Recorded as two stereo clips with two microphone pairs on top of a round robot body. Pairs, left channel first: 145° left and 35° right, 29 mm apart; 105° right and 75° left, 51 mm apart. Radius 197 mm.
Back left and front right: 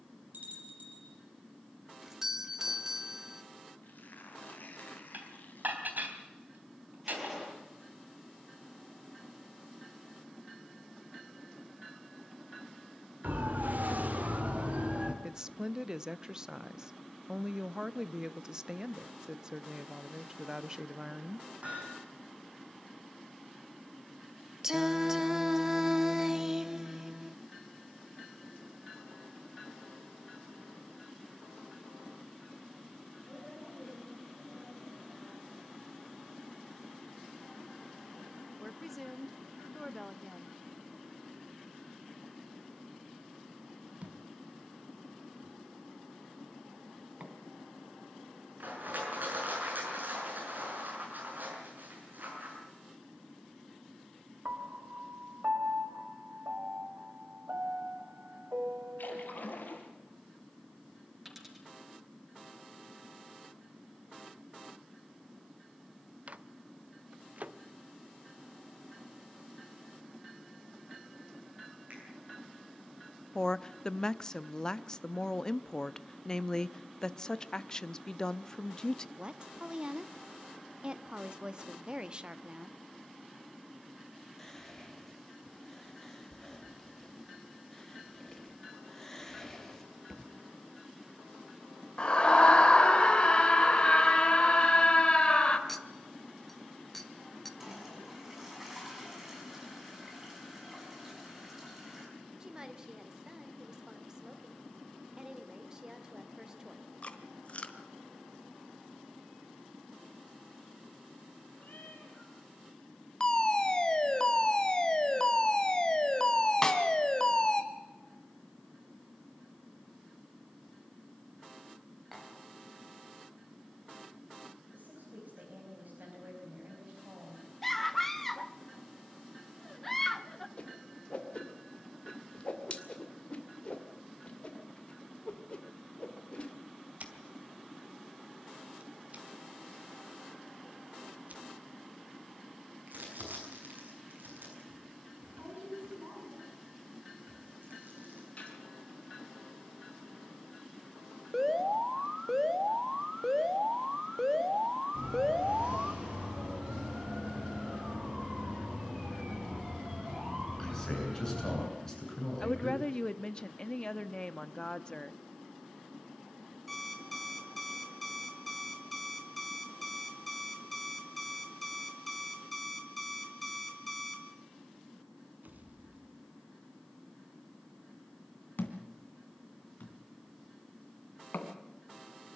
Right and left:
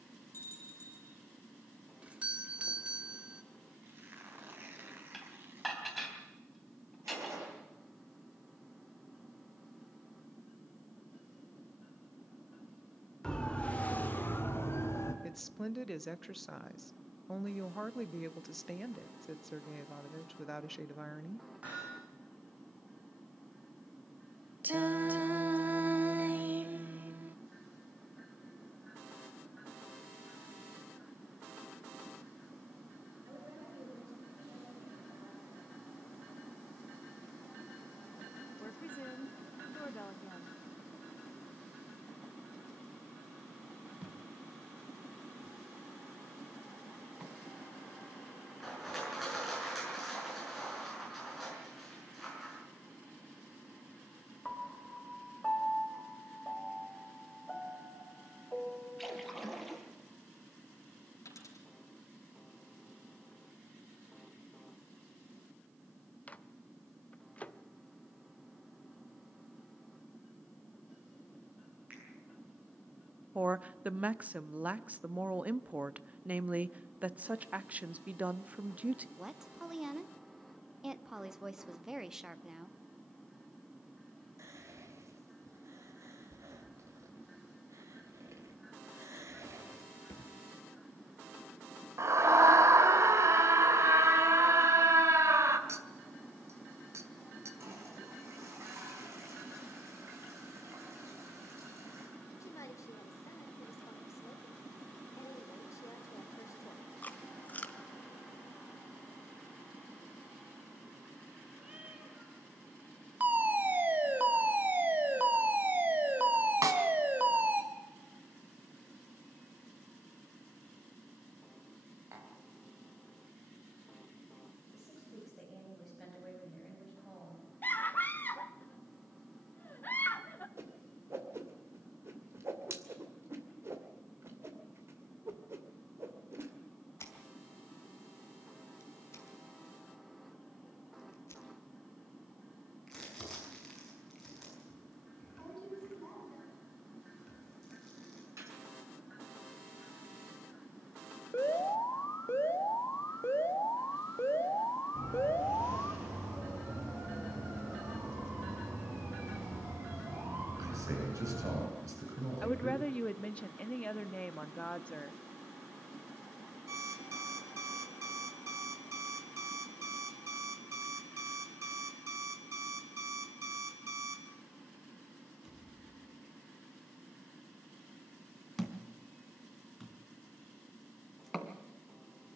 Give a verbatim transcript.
It's splendid as exercise, only you'll hardly be able to stand it, said Sergei Ivanovich without a shade of irony. Time. Work resumed. Doorbell again. Or the maxim lacks the moral import, namely, that such actions be done from duty. What, Pollyanna? Aunt Polly's voice was very sharp now. She might if she had a son who was fond of smoking. At any rate, she ought to have first choice. The six weeks that Annie was spent away from their English home Say, just tell me, is the colonel I would rather you had mentioned any other name on God's earth.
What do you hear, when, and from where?
0.3 s a bell: 60° right, 3.5 m
2.0 s a doorbell: 30° left, 1.6 m
3.8 s tearing paper: 120° left, 3.5 m
5.1 s dishes clattering: 15° right, 3 m
7.0 s a gunshot: 45° left, 7 m
13.2 s a siren: 30° right, 2 m; by 15.1 s 75° right, 2.5 m
15.2 s a woman speaking: 10° right, 0.9 m
21.6 s hammering: 10° left, 9 m
24.6 s singing: 35° left, 1.0 m
33.2 s a woman speaking: 75° left, 8 m
38.6 s a woman speaking: 130° right, 0.8 m
44.0 s a thud: 10° left, 3 m
48.6 s crushing: 15° right, 5.5 m
54.5 s a piano: 25° right, 1.8 m
59.0 s a splash: 165° left, 3 m
61.2 s a dropped coin: 120° right, 4 m
66.3 s a microwave: 45° right, 0.9 m
71.9 s a finger snap: 10° left, 8 m
73.3 s a woman speaking: 90° left, 0.9 m
79.2 s a woman speaking: 5° left, 1.2 m
84.4 s whispering: 65° left, 3.5 m
90.1 s a thud: 120° right, 2 m
92.0 s a scream: 90° left, 2.5 m
95.7 s a clink: 60° left, 1.7 m
97.6 s a toilet flushing: 45° left, 7 m
102.4 s a woman speaking: 100° right, 2 m
107.0 s chewing: 165° right, 1.4 m
111.6 s a cat meowing: 140° left, 4.5 m
113.2 s a fire alarm: 90° left, 2.5 m
116.6 s a snare drum: 75° left, 1.9 m
122.1 s tapping: 60° left, 4 m
124.7 s a woman speaking: 15° right, 5 m
127.6 s a scream: 140° right, 1.0 m
130.6 s a whoosh: 95° left, 3 m
137.0 s scissors: 75° right, 2.5 m
142.9 s crumpling: 20° right, 7 m
148.4 s a gunshot: 100° left, 5 m
151.3 s an alarm: 120° right, 1.5 m
154.9 s a siren: 15° left, 9 m; by 161.6 s 35° left, 5.5 m
160.6 s a man speaking: 70° left, 8.5 m
162.4 s a woman speaking: 170° right, 1.1 m
166.7 s an alarm clock: 60° left, 3 m
175.4 s a pop: 5° right, 1.8 m
178.6 s a thud: 165° left, 2 m